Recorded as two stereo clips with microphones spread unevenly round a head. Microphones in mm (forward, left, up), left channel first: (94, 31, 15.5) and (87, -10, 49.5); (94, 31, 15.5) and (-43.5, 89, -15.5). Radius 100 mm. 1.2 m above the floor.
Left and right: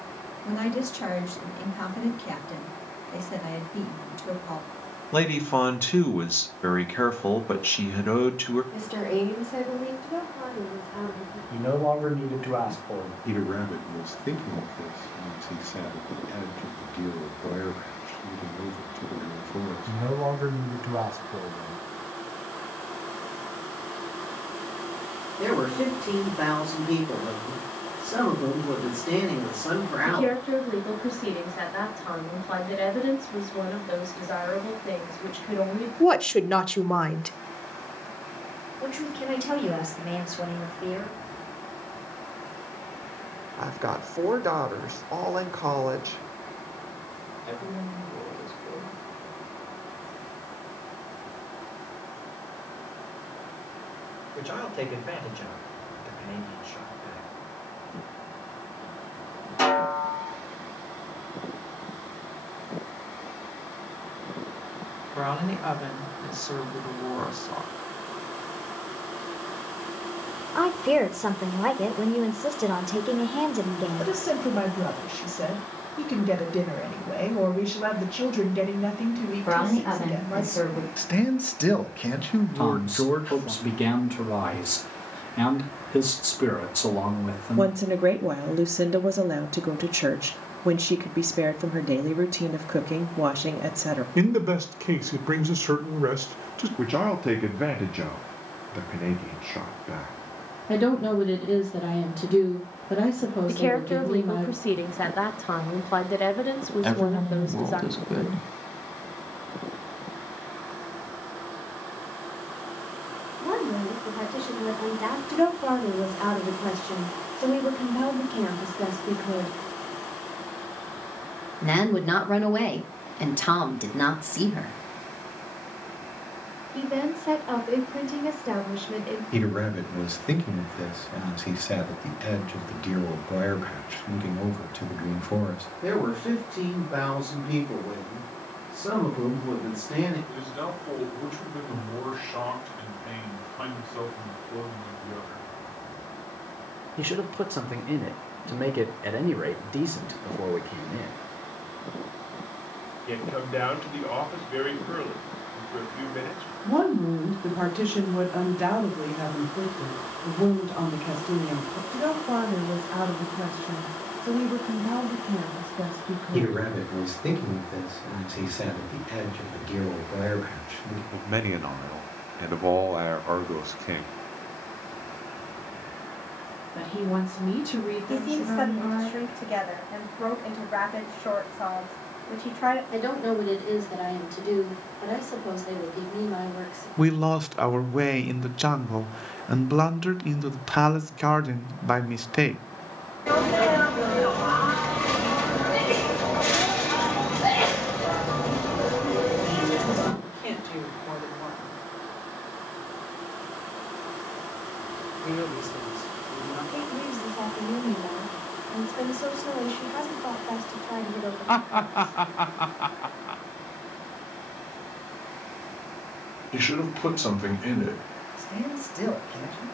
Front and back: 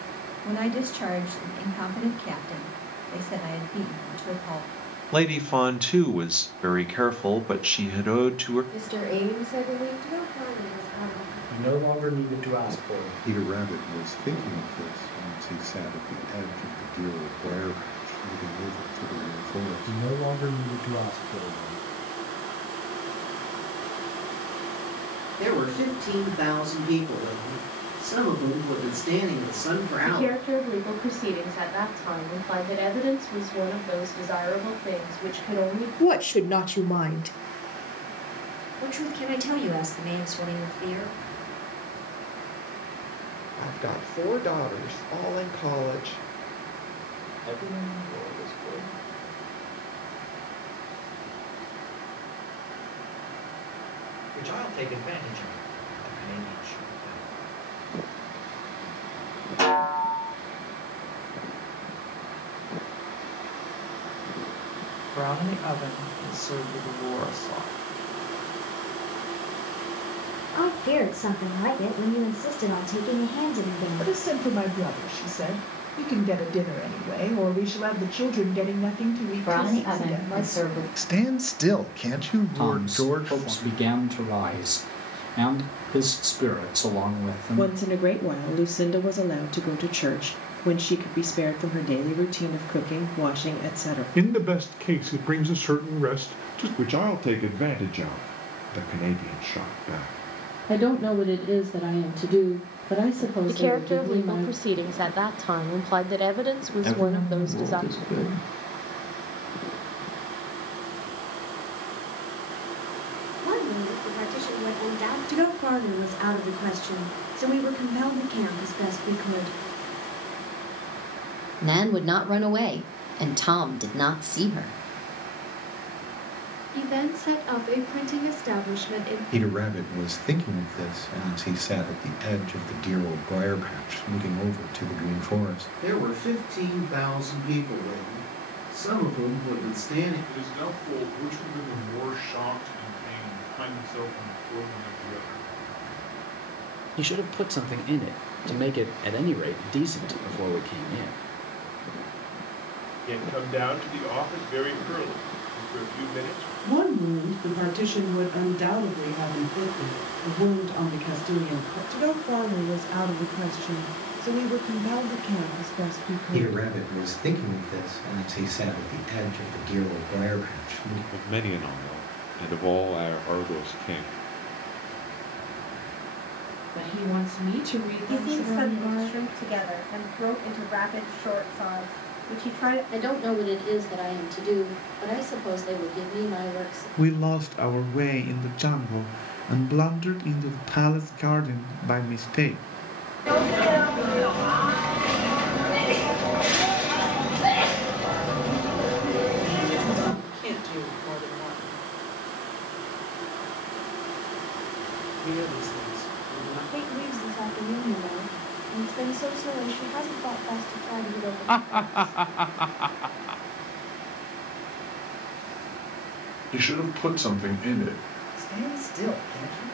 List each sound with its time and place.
0.5 s a woman speaking: 80° left, 2 m
5.1 s a man speaking: 75° left, 1.1 m
8.7 s a woman speaking: 95° left, 5.5 m
10.0 s a woman speaking: 155° left, 3.5 m
11.5 s a man speaking: 150° left, 2 m
13.2 s a man speaking: 85° left, 1.4 m
19.9 s a man speaking: 65° right, 1.1 m
25.4 s a man speaking: 130° left, 2.5 m
30.1 s a woman speaking: 95° left, 5 m
36.0 s a woman speaking: 15° left, 0.9 m
38.8 s a woman speaking: 140° left, 2.5 m
43.6 s a woman speaking: 70° right, 0.8 m
47.4 s a woman speaking: 95° left, 4.5 m
54.4 s a man speaking: 120° left, 4 m
59.6 s a snare drum: 85° left, 5.5 m
65.2 s a woman speaking: 50° left, 1.4 m
70.5 s a woman speaking: 5° left, 0.9 m
74.0 s a woman speaking: 65° left, 1.5 m
79.5 s a woman speaking: 55° left, 2.5 m
81.0 s a man speaking: 70° left, 0.8 m
82.5 s a man speaking: 100° left, 2 m
87.6 s a woman speaking: 60° right, 0.6 m
94.2 s a man speaking: 140° right, 0.6 m
96.8 s a man speaking: 150° left, 0.7 m
100.7 s a woman speaking: 80° left, 1.5 m
103.5 s a woman speaking: 95° left, 0.8 m
106.8 s a woman speaking: 5° left, 1.1 m
113.4 s a woman speaking: 150° left, 1.9 m
115.3 s a woman speaking: 145° left, 1.5 m
121.6 s a woman speaking: 100° left, 1.2 m
126.7 s a woman speaking: 160° left, 1.2 m
129.3 s a man speaking: 70° left, 1.7 m
135.8 s a man speaking: 140° left, 1.9 m
140.3 s a man speaking: 135° left, 3.5 m
147.0 s a man speaking: 175° right, 0.7 m
153.1 s a man speaking: 60° left, 2.5 m
156.6 s a woman speaking: 145° left, 1.6 m
161.9 s a woman speaking: straight behind, 1.0 m
166.3 s a man speaking: 140° left, 2.5 m
171.1 s a man speaking: 85° right, 0.5 m
176.8 s a woman speaking: 110° left, 2 m
178.1 s a woman speaking: 100° left, 5.5 m
182.9 s a woman speaking: 65° left, 3 m
187.0 s a man speaking: 5° left, 0.7 m
193.3 s a sneeze: 75° left, 3 m
200.2 s a woman speaking: 70° left, 4.5 m
205.2 s a man speaking: 85° left, 4 m
206.7 s a woman speaking: 55° left, 2.5 m
211.5 s laughter: 60° left, 0.6 m
216.5 s a man speaking: 80° left, 3.5 m
218.4 s a man speaking: 55° left, 2.5 m